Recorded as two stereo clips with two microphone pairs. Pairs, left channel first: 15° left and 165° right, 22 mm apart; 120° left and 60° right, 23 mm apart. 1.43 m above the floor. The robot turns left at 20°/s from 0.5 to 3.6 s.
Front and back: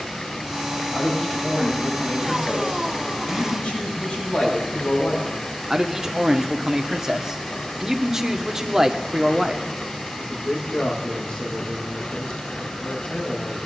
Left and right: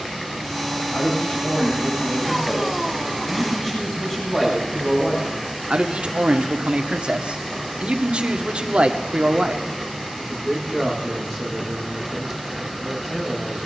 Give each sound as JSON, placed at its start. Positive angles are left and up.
{"t": 0.9, "sound": "a man speaking", "azimuth_deg": 100, "distance_m": 7.5}
{"t": 5.7, "sound": "a man speaking", "azimuth_deg": -95, "distance_m": 1.3}
{"t": 10.2, "sound": "a man speaking", "azimuth_deg": 50, "distance_m": 2.0}